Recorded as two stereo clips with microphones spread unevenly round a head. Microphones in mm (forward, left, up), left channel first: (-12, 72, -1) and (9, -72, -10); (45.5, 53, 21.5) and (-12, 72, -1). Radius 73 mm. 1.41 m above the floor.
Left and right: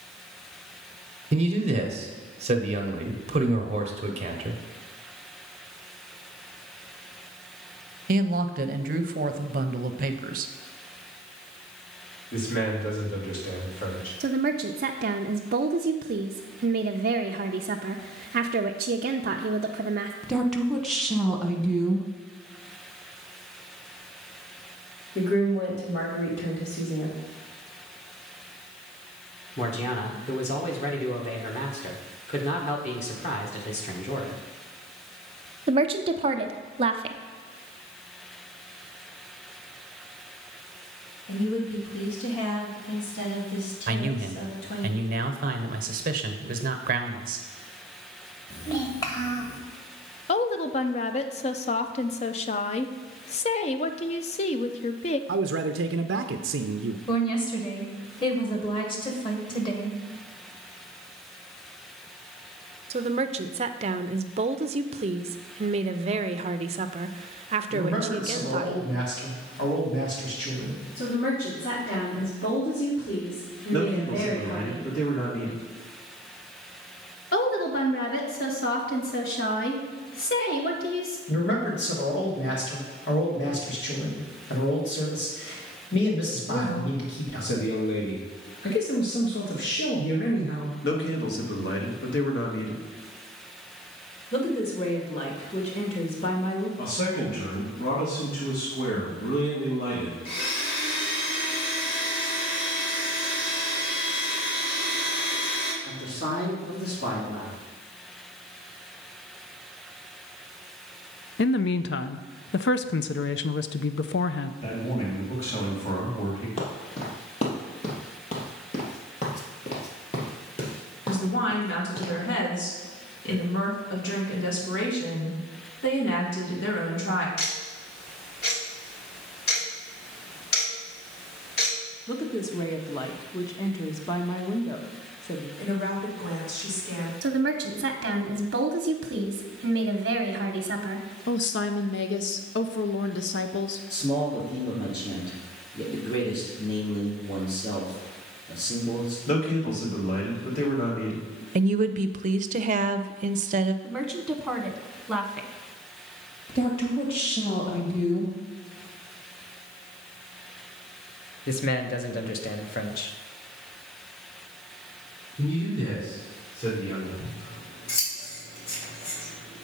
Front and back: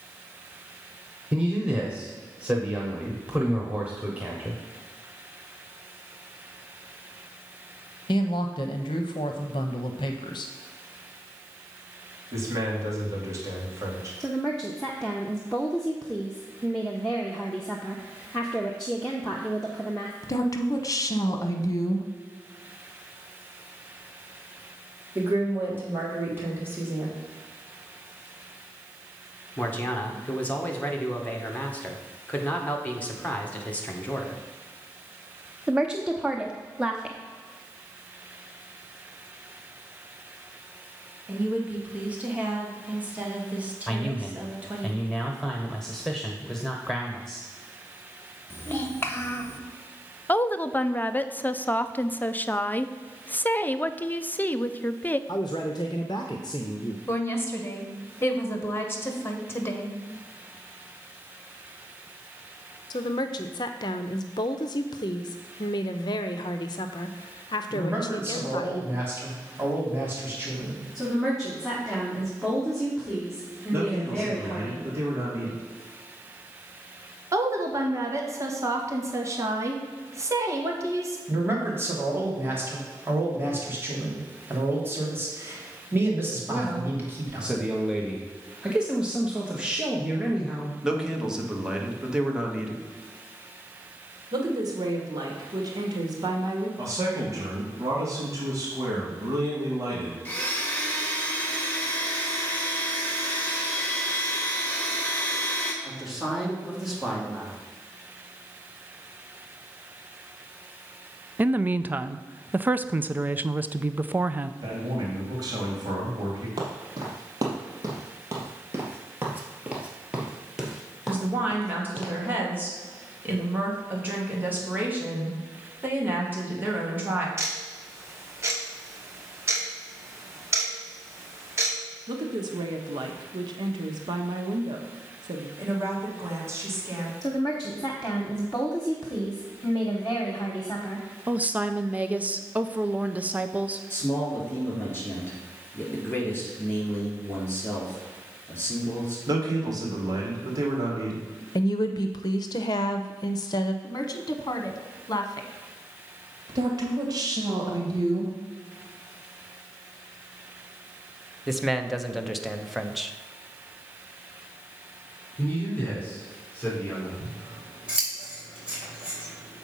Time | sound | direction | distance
1.3 | a man speaking | 125° right | 0.9 m
8.1 | a woman speaking | 50° right | 0.6 m
12.3 | a man speaking | 130° left | 3 m
14.2 | a woman speaking | 85° right | 0.5 m
20.2 | a woman speaking | 10° left | 1.1 m
25.1 | a woman speaking | 105° left | 3.5 m
29.6 | a man speaking | 50° left | 1.6 m
35.7 | a woman speaking | 130° right | 0.6 m
41.3 | a woman speaking | 95° left | 2.5 m
43.9 | a man speaking | 110° right | 1.0 m
48.5 | a child speaking | 30° left | 1.3 m
50.3 | a woman speaking | 55° left | 0.6 m
55.3 | a man speaking | 80° right | 0.5 m
57.1 | a woman speaking | 40° left | 1.6 m
62.9 | a woman speaking | 45° right | 0.5 m
67.7 | a man speaking | 110° left | 4 m
71.0 | a woman speaking | 70° left | 3 m
73.7 | a man speaking | 110° left | 3 m
77.3 | a woman speaking | 125° left | 1.9 m
81.3 | a man speaking | 105° left | 3 m
86.5 | a man speaking | 80° left | 1.3 m
90.8 | a man speaking | 80° left | 1.7 m
94.3 | a woman speaking | 150° left | 2 m
96.8 | a man speaking | 125° left | 2 m
100.2 | a blender | 45° left | 1.8 m
105.8 | a man speaking | 75° left | 3 m
111.4 | a woman speaking | 95° left | 0.5 m
114.6 | a man speaking | 150° left | 3 m
116.6 | footsteps | 135° left | 3 m
121.1 | a woman speaking | 105° left | 3 m
127.4 | ticking | 110° left | 2.5 m
132.1 | a woman speaking | 165° left | 1.0 m
135.6 | a woman speaking | 115° left | 2.5 m
137.2 | a woman speaking | 90° right | 0.9 m
141.3 | a woman speaking | 105° left | 0.6 m
143.9 | a man speaking | 40° left | 4 m
149.3 | a man speaking | 145° left | 2.5 m
151.6 | a woman speaking | 40° right | 0.5 m
153.8 | a woman speaking | 5° left | 1.0 m
156.5 | a woman speaking | 155° left | 2.5 m
161.5 | a man speaking | 70° left | 1.0 m
165.4 | a man speaking | 40° left | 3.5 m
167.2 | scissors | 85° left | 3.5 m